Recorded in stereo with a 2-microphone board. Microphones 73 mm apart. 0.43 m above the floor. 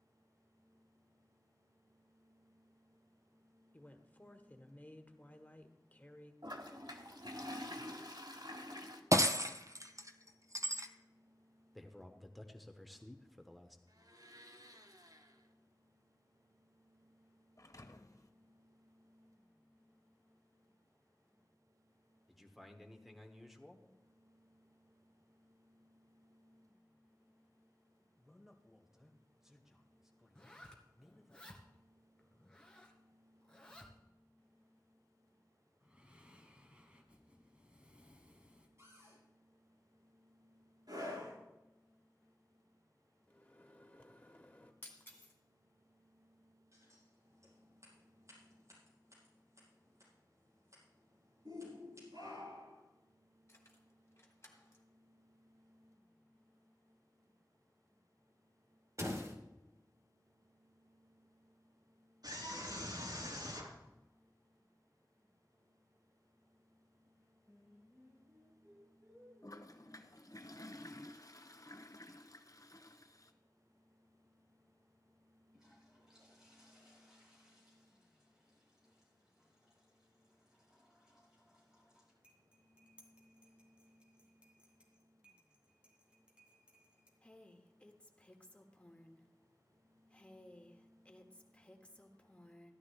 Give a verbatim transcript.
He went forth in a May twilight, carried They have robbed the Duchess of her sleep for the last... Did you find anything unusual? Run up, Walter. Sir John explained. Maybe that's... Hey, it's pixel porn. Hey, it's pixel porn.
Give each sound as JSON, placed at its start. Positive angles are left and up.
{"t": 3.7, "sound": "a woman speaking", "side_deg": 25, "distance_m": 1.3}
{"t": 6.4, "sound": "a toilet flushing", "side_deg": -70, "distance_m": 1.3}
{"t": 9.1, "sound": "breaking glass", "side_deg": -45, "distance_m": 0.7}
{"t": 11.8, "sound": "a man speaking", "side_deg": 0, "distance_m": 0.9}
{"t": 13.9, "sound": "a blender", "side_deg": -65, "distance_m": 1.2}
{"t": 17.6, "sound": "a thud", "side_deg": 45, "distance_m": 0.8}
{"t": 22.3, "sound": "a man speaking", "side_deg": 0, "distance_m": 1.3}
{"t": 28.2, "sound": "a man speaking", "side_deg": -5, "distance_m": 2.0}
{"t": 30.4, "sound": "a zipper", "side_deg": 10, "distance_m": 1.8}
{"t": 35.8, "sound": "breathing", "side_deg": -15, "distance_m": 1.6}
{"t": 38.8, "sound": "a cupboard door", "side_deg": -40, "distance_m": 8.5}
{"t": 40.9, "sound": "a scream", "side_deg": -65, "distance_m": 7.5}
{"t": 43.3, "sound": "a microwave", "side_deg": 20, "distance_m": 1.0}
{"t": 44.8, "sound": "breaking glass", "side_deg": 30, "distance_m": 2.5}
{"t": 46.7, "sound": "scissors", "side_deg": -45, "distance_m": 5.5}
{"t": 51.5, "sound": "a shout", "side_deg": -80, "distance_m": 8.5}
{"t": 53.5, "sound": "keys jangling", "side_deg": 35, "distance_m": 1.8}
{"t": 59.0, "sound": "a door slam", "side_deg": -45, "distance_m": 1.8}
{"t": 62.2, "sound": "a scream", "side_deg": -65, "distance_m": 4.5}
{"t": 67.5, "sound": "singing", "side_deg": -15, "distance_m": 8.0}
{"t": 69.4, "sound": "a toilet flushing", "side_deg": 55, "distance_m": 0.9}
{"t": 75.5, "sound": "a toilet flushing", "side_deg": -5, "distance_m": 5.0}
{"t": 82.2, "sound": "cutlery clinking", "side_deg": -15, "distance_m": 2.5}
{"t": 87.2, "sound": "a woman speaking", "side_deg": 20, "distance_m": 1.4}